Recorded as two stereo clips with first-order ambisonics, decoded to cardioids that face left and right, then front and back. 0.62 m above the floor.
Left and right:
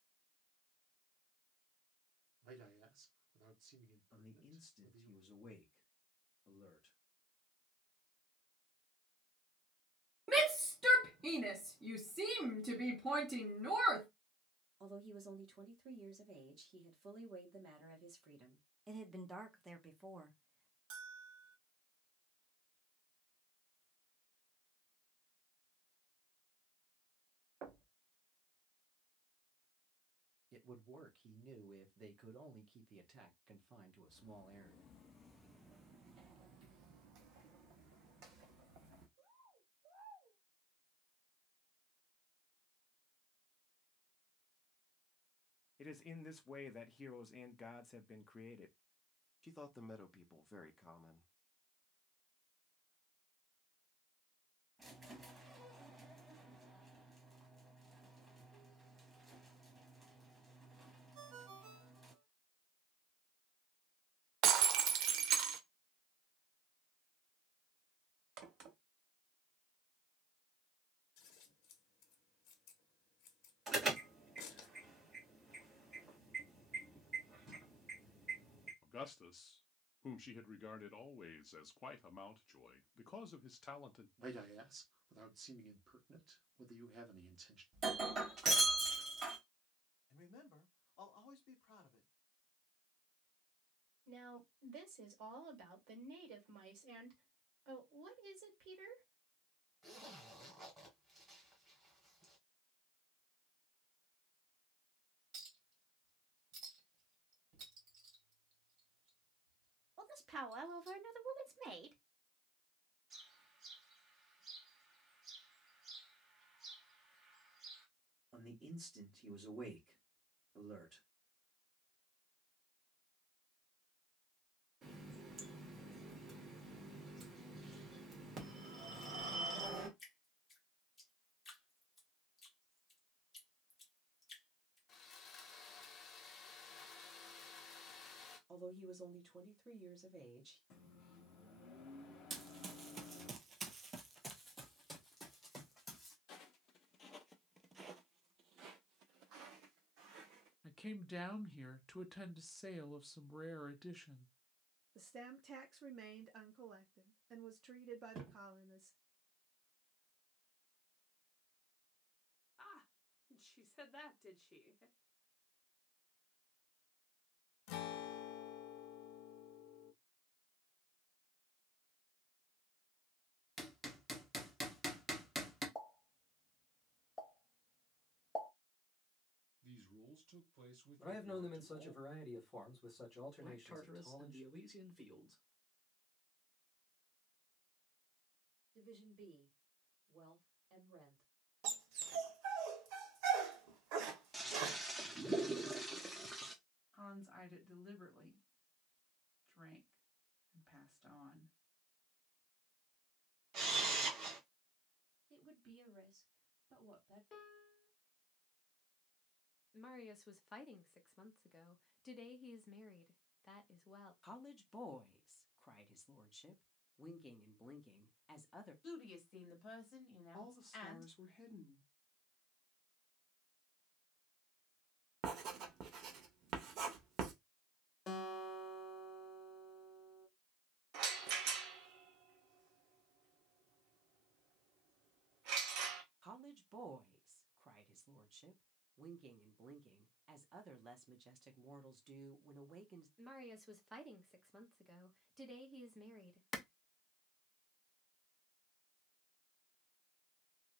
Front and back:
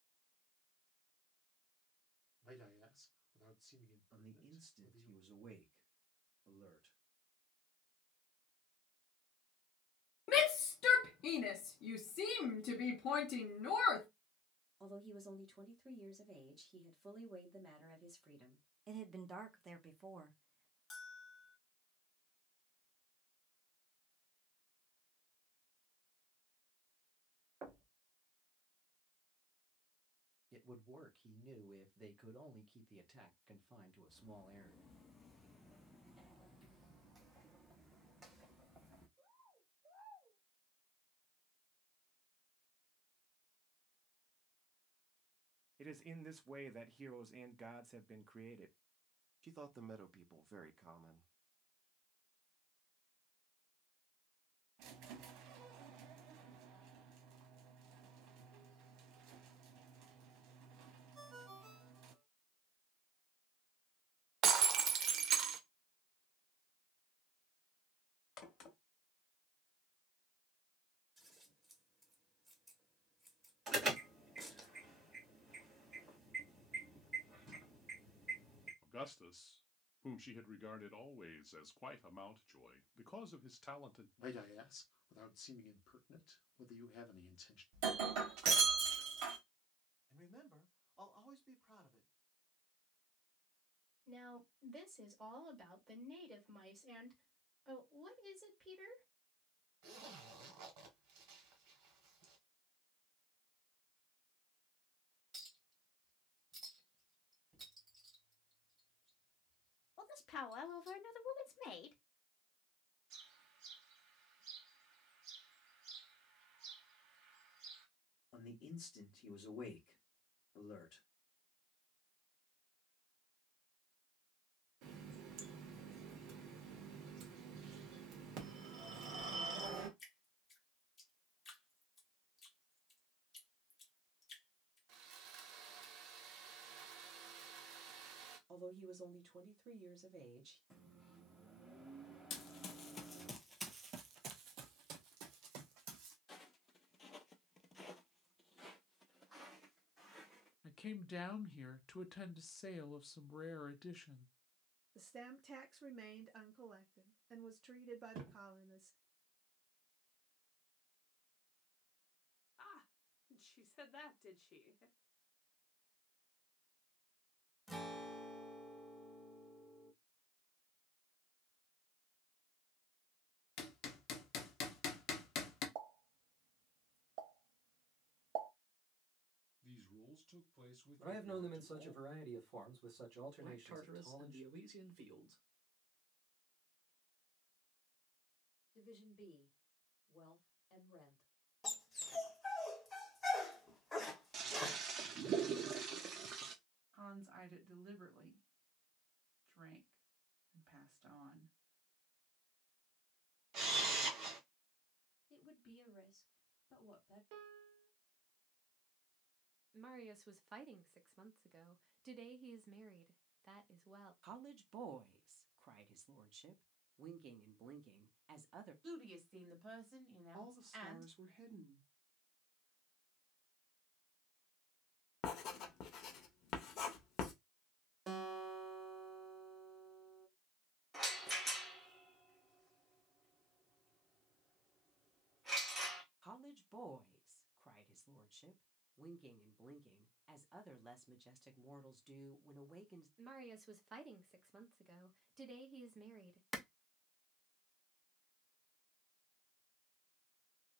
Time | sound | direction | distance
2.4 | a man speaking | 95° right | 1.3 m
4.1 | a man speaking | 140° left | 0.7 m
10.3 | a shout | 20° right | 0.8 m
14.8 | a woman speaking | 110° right | 1.4 m
18.9 | a woman speaking | 145° right | 0.7 m
20.9 | a bell | 65° right | 0.6 m
27.6 | knocking | 125° right | 0.9 m
30.5 | a man speaking | 120° right | 0.9 m
34.1 | footsteps | 65° left | 1.0 m
39.2 | a bird | 120° right | 2 m
45.8 | a man speaking | 135° left | 0.5 m
49.4 | a man speaking | 155° left | 0.5 m
54.8 | a squeak | 170° right | 0.7 m
61.1 | a ringtone | 115° right | 1.4 m
64.4 | breaking glass | 130° right | 0.6 m
68.4 | a crack | 50° right | 0.9 m
71.2 | scissors | 100° left | 0.9 m
73.7 | an alarm | 140° right | 1.6 m
78.8 | a man speaking | 60° left | 0.5 m
84.2 | a man speaking | 30° right | 0.9 m
87.7 | breaking glass | 155° right | 1.5 m
90.1 | a man speaking | 100° left | 1.1 m
94.1 | a woman speaking | 105° right | 1.7 m
99.8 | a zipper | 170° right | 1.8 m
105.3 | a clink | 110° right | 2 m
110.0 | a woman speaking | 35° right | 0.9 m
113.1 | a bird | 150° right | 1.4 m
118.3 | a man speaking | 30° right | 1.1 m
124.8 | a running tap | 155° right | 1.1 m
128.4 | a phone ringing | 150° right | 1.3 m
130.0 | dripping | 25° left | 1.2 m
134.9 | sawing | 150° left | 0.8 m
138.5 | a woman speaking | 150° right | 1.2 m
140.7 | a microwave | 105° left | 1.2 m
142.3 | running footsteps | 30° right | 0.9 m
146.3 | footsteps | 65° left | 0.9 m
150.6 | a woman speaking | 5° left | 0.6 m
154.9 | a woman speaking | 125° right | 0.6 m
158.1 | a thud | 140° right | 1.5 m
162.6 | a woman speaking | 15° left | 0.9 m
167.7 | a guitar | 90° left | 0.6 m
173.6 | hammering | straight ahead | 0.9 m
175.8 | a pop | 170° left | 0.7 m
179.6 | a man speaking | 110° right | 2 m
181.0 | a man speaking | 170° left | 1.5 m
183.4 | a man speaking | 175° right | 1.4 m
188.8 | a woman speaking | 50° right | 1.3 m
191.6 | a dog barking | 80° right | 1.0 m
194.3 | a toilet flushing | 170° right | 0.6 m
196.9 | a woman speaking | 175° left | 1.7 m
203.5 | a camera shutter | 135° right | 1.5 m
205.3 | a woman speaking | 50° right | 1.4 m
207.3 | a piano | 160° left | 0.7 m
209.7 | a woman speaking | 140° left | 0.7 m
214.2 | a woman speaking | 165° left | 0.7 m
218.8 | a woman speaking | 130° left | 1.2 m
220.3 | a woman speaking | 145° left | 1.1 m
225.2 | writing | 45° right | 0.7 m
228.1 | a guitar | 120° left | 0.7 m
230.9 | a rattle | 95° right | 1.0 m
236.2 | a woman speaking | 110° right | 0.8 m
243.2 | a woman speaking | 155° right | 0.8 m
246.5 | a clap | 80° left | 0.6 m